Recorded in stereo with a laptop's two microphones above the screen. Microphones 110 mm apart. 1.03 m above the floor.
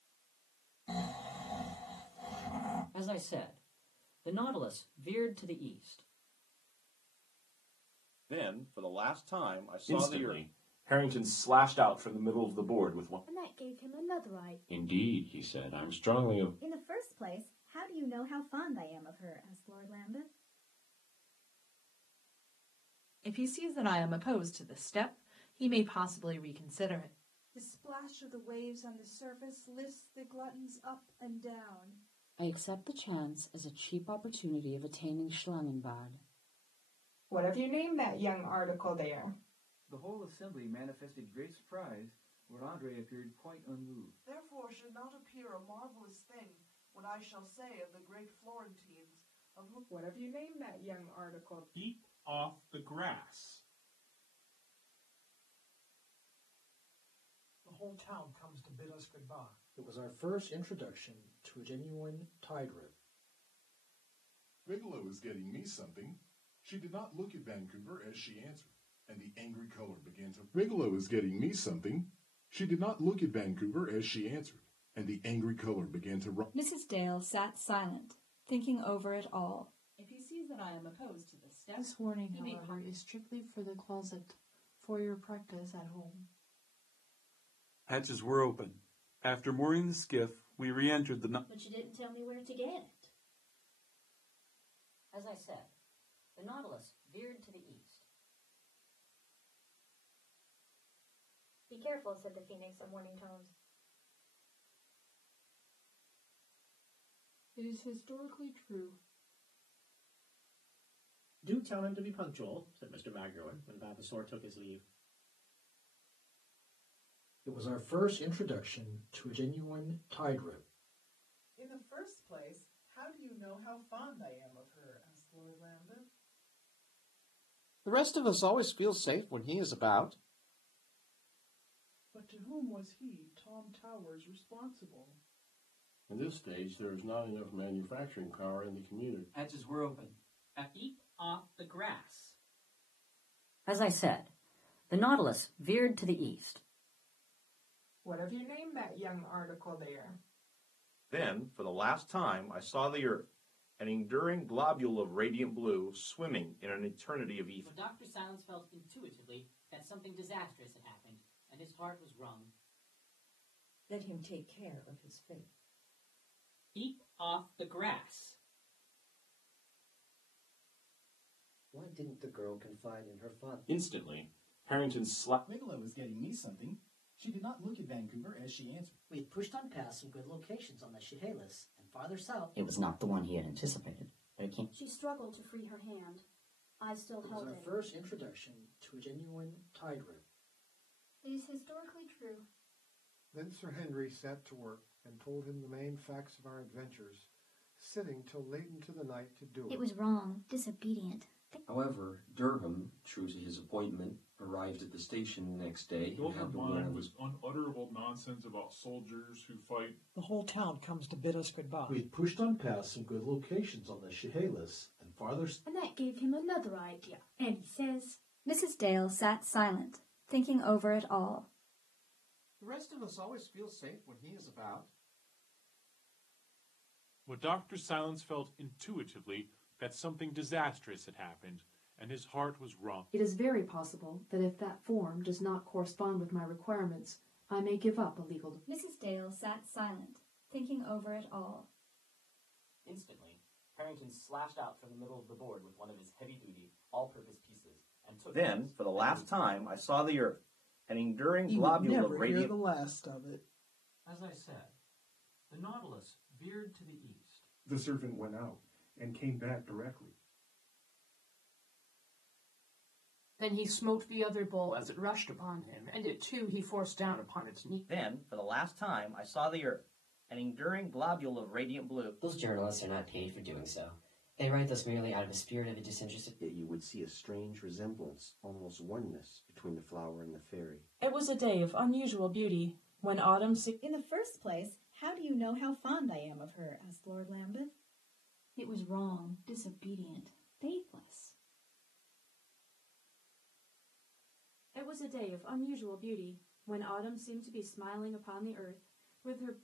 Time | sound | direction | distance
0.9 | snoring | 45° left (ahead or behind) | 1.6 m
2.9 | a man speaking | 80° left | 1.0 m
8.3 | a man speaking | 60° right (ahead or behind) | 0.5 m
9.9 | a man speaking | 30° right (ahead or behind) | 1.0 m
13.3 | a woman speaking | 20° left (ahead or behind) | 0.9 m
14.7 | a man speaking | 60° left (ahead or behind) | 0.8 m
16.6 | a woman speaking | 20° right (ahead or behind) | 0.5 m
23.2 | a woman speaking | 5° right (ahead or behind) | 0.6 m
27.6 | a woman speaking | 30° right (ahead or behind) | 0.9 m
32.4 | a woman speaking | 50° left (ahead or behind) | 0.6 m
37.3 | a woman speaking | 70° left (ahead or behind) | 1.8 m
39.9 | a man speaking | 20° right (ahead or behind) | 1.8 m
44.3 | a woman speaking | 10° right (ahead or behind) | 2.5 m
49.9 | a woman speaking | centre (ahead or behind) | 1.4 m
51.8 | a man speaking | 35° right (ahead or behind) | 1.3 m
57.6 | a man speaking | 40° left (ahead or behind) | 3 m
59.8 | a man speaking | 20° right (ahead or behind) | 1.2 m
64.7 | a man speaking | 5° right (ahead or behind) | 1.6 m
70.5 | a man speaking | 10° left (ahead or behind) | 0.6 m
76.5 | a woman speaking | 60° left (ahead or behind) | 0.6 m
80.0 | a woman speaking | 50° left (ahead or behind) | 1.0 m
81.8 | a woman speaking | 30° left (ahead or behind) | 0.8 m
87.9 | a man speaking | 20° left (ahead or behind) | 0.5 m
91.5 | a woman speaking | 65° left (ahead or behind) | 1.7 m
95.1 | a man speaking | 35° left (ahead or behind) | 3 m
101.7 | a woman speaking | 30° left (ahead or behind) | 3 m
107.6 | a woman speaking | 45° left (ahead or behind) | 1.2 m
111.4 | a man speaking | 35° right (ahead or behind) | 0.8 m
117.5 | a man speaking | 20° left (ahead or behind) | 1.8 m
121.6 | a woman speaking | 35° left (ahead or behind) | 3 m
127.9 | a man speaking | 50° left (ahead or behind) | 0.5 m
132.1 | a woman speaking | 10° right (ahead or behind) | 1.3 m
136.1 | a man speaking | 60° left (ahead or behind) | 1.1 m
139.3 | a man speaking | 15° left (ahead or behind) | 3 m
140.7 | a man speaking | 35° left (ahead or behind) | 3 m
143.7 | a man speaking | 20° left (ahead or behind) | 0.6 m
148.1 | a woman speaking | 40° left (ahead or behind) | 2.5 m
151.1 | a man speaking | 5° left (ahead or behind) | 0.5 m
157.6 | a man speaking | 50° left (ahead or behind) | 1.8 m
163.9 | a woman speaking | 70° left (ahead or behind) | 1.6 m
166.8 | a man speaking | 55° left (ahead or behind) | 1.2 m
171.7 | a man speaking | centre (ahead or behind) | 1.8 m
173.7 | a man speaking | 60° left (ahead or behind) | 1.2 m
175.5 | a man speaking | 50° right (ahead or behind) | 1.1 m
179.1 | a man speaking | centre (ahead or behind) | 1.7 m
182.6 | a man speaking | 55° right (ahead or behind) | 0.8 m
184.7 | a woman speaking | 40° left (ahead or behind) | 3 m
187.2 | a man speaking | centre (ahead or behind) | 2.5 m
191.2 | a woman speaking | 35° left (ahead or behind) | 3 m
193.3 | a man speaking | 15° right (ahead or behind) | 0.8 m
199.7 | a woman speaking | 5° left (ahead or behind) | 0.6 m
201.7 | a man speaking | 45° left (ahead or behind) | 1.8 m
206.2 | a man speaking | 65° left (ahead or behind) | 1.3 m
210.2 | a man speaking | 65° left (ahead or behind) | 0.5 m
211.9 | a man speaking | 25° right (ahead or behind) | 1.1 m
215.7 | a woman speaking | 25° left (ahead or behind) | 2.0 m
218.5 | a woman speaking | 30° left (ahead or behind) | 0.5 m
222.6 | a man speaking | 30° right (ahead or behind) | 1.5 m
227.3 | a man speaking | 5° right (ahead or behind) | 0.5 m
233.1 | a woman speaking | 5° left (ahead or behind) | 0.9 m
238.7 | a woman speaking | 45° right (ahead or behind) | 1.0 m
242.8 | a man speaking | 35° left (ahead or behind) | 3 m
248.3 | a man speaking | 25° right (ahead or behind) | 0.7 m
251.5 | a woman speaking | 40° left (ahead or behind) | 0.6 m
254.1 | a man speaking | 45° left (ahead or behind) | 2.5 m
257.7 | a man speaking | 15° right (ahead or behind) | 2.5 m
263.4 | a woman speaking | 30° right (ahead or behind) | 0.9 m
267.9 | a man speaking | 5° right (ahead or behind) | 0.8 m
272.2 | a man speaking | 75° left (ahead or behind) | 1.7 m
276.4 | a man speaking | 25° left (ahead or behind) | 1.0 m
281.0 | a woman speaking | 60° right (ahead or behind) | 1.0 m
283.8 | a woman speaking | 75° right (ahead or behind) | 0.8 m
288.6 | a woman speaking | 60° left (ahead or behind) | 0.8 m
294.8 | a woman speaking | 25° left (ahead or behind) | 1.3 m